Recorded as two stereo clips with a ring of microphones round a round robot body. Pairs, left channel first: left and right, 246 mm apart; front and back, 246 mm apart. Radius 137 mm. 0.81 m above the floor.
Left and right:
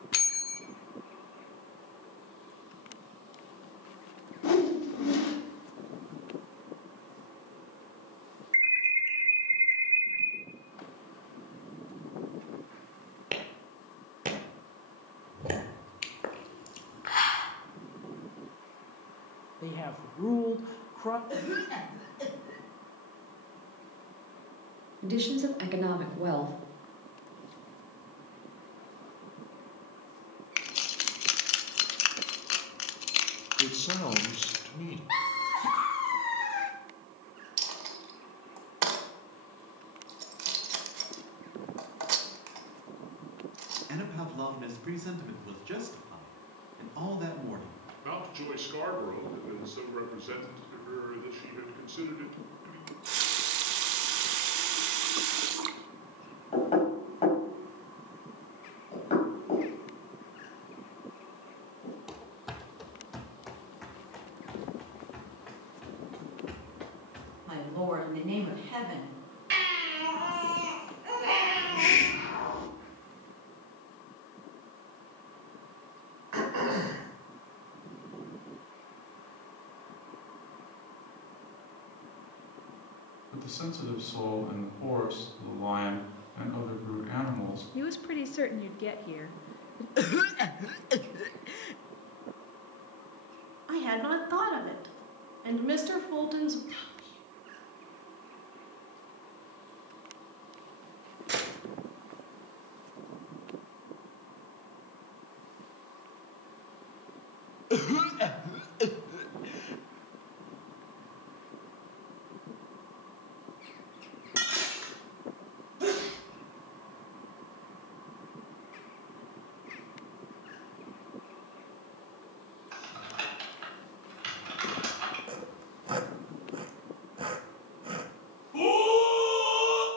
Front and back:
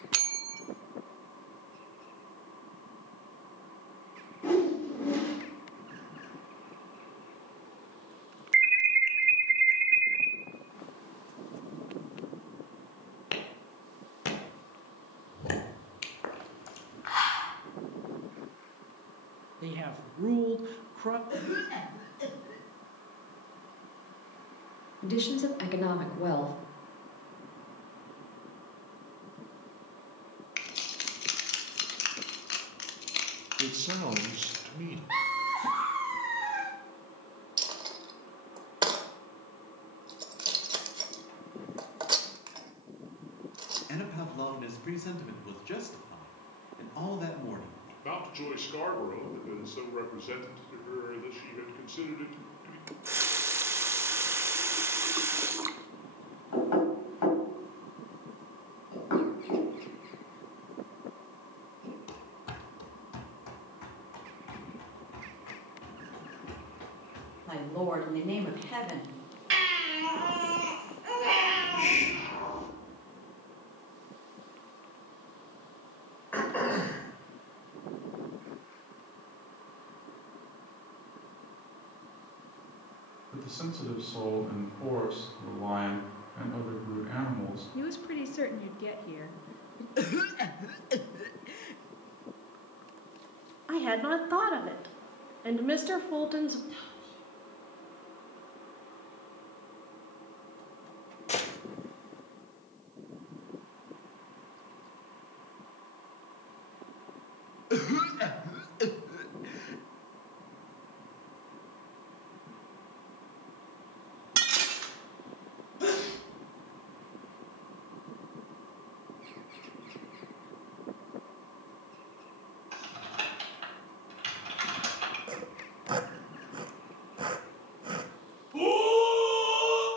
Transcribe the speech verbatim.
They have ruled. Conditions of economic wealth. It sounds to me. Anna Pavlovna's presentiment was justified, and all that morning. Mountjoy Scarborough had been so represented to her that she had considered it to be... My lord, in the name of heaven. The sensitive soul and the horse, the lion, and other brute animals. He was pretty certain you'd get here. I had not thought of it. And Mister Fulton's...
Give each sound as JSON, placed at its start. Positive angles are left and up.
{"t": 0.1, "sound": "a bell", "azimuth_deg": 145, "distance_m": 0.5}
{"t": 4.4, "sound": "a whoosh", "azimuth_deg": 85, "distance_m": 1.5}
{"t": 8.5, "sound": "an alarm", "azimuth_deg": -160, "distance_m": 1.0}
{"t": 13.3, "sound": "a clap", "azimuth_deg": -30, "distance_m": 1.7}
{"t": 16.0, "sound": "a pop", "azimuth_deg": 30, "distance_m": 1.3}
{"t": 19.6, "sound": "a man speaking", "azimuth_deg": 165, "distance_m": 0.8}
{"t": 21.3, "sound": "a cough", "azimuth_deg": 20, "distance_m": 6.0}
{"t": 25.0, "sound": "a woman speaking", "azimuth_deg": -45, "distance_m": 1.9}
{"t": 30.6, "sound": "keys jangling", "azimuth_deg": 55, "distance_m": 0.8}
{"t": 33.6, "sound": "a man speaking", "azimuth_deg": 140, "distance_m": 1.0}
{"t": 35.1, "sound": "laughter", "azimuth_deg": 100, "distance_m": 1.0}
{"t": 37.6, "sound": "a dropped coin", "azimuth_deg": -110, "distance_m": 1.1}
{"t": 43.9, "sound": "a man speaking", "azimuth_deg": -50, "distance_m": 1.6}
{"t": 48.0, "sound": "a man speaking", "azimuth_deg": -55, "distance_m": 2.5}
{"t": 52.9, "sound": "a running tap", "azimuth_deg": -100, "distance_m": 0.5}
{"t": 56.5, "sound": "knocking", "azimuth_deg": 25, "distance_m": 3.5}
{"t": 62.1, "sound": "running footsteps", "azimuth_deg": -5, "distance_m": 1.1}
{"t": 67.5, "sound": "a woman speaking", "azimuth_deg": -80, "distance_m": 4.0}
{"t": 69.5, "sound": "a baby crying", "azimuth_deg": -145, "distance_m": 4.5}
{"t": 71.6, "sound": "a hiss", "azimuth_deg": 60, "distance_m": 1.0}
{"t": 76.3, "sound": "throat clearing", "azimuth_deg": -85, "distance_m": 3.0}
{"t": 83.3, "sound": "a man speaking", "azimuth_deg": 90, "distance_m": 3.5}
{"t": 87.7, "sound": "a woman speaking", "azimuth_deg": 50, "distance_m": 0.9}
{"t": 90.0, "sound": "a cough", "azimuth_deg": 50, "distance_m": 0.6}
{"t": 93.7, "sound": "a woman speaking", "azimuth_deg": -95, "distance_m": 1.6}
{"t": 96.7, "sound": "whispering", "azimuth_deg": 85, "distance_m": 4.0}
{"t": 101.3, "sound": "a gunshot", "azimuth_deg": -60, "distance_m": 1.1}
{"t": 107.7, "sound": "a cough", "azimuth_deg": 35, "distance_m": 1.0}
{"t": 114.4, "sound": "dishes clattering", "azimuth_deg": -170, "distance_m": 1.1}
{"t": 115.8, "sound": "a sneeze", "azimuth_deg": -40, "distance_m": 1.7}
{"t": 122.7, "sound": "typing on a keyboard", "azimuth_deg": -115, "distance_m": 3.0}
{"t": 125.3, "sound": "sawing", "azimuth_deg": -135, "distance_m": 0.7}
{"t": 128.5, "sound": "a scream", "azimuth_deg": 90, "distance_m": 5.0}